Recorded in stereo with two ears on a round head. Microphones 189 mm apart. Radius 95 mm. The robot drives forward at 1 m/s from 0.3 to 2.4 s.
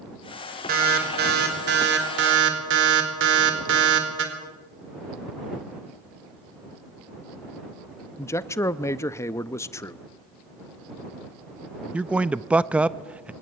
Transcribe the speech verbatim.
Conjecture of Major Hayward was true. You're going to buck up and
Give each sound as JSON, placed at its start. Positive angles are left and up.
{"t": 0.7, "sound": "an alarm", "side_deg": -45, "distance_m": 5.0}
{"t": 8.2, "sound": "a man speaking", "side_deg": 15, "distance_m": 0.6}
{"t": 11.9, "sound": "a man speaking", "side_deg": -5, "distance_m": 0.5}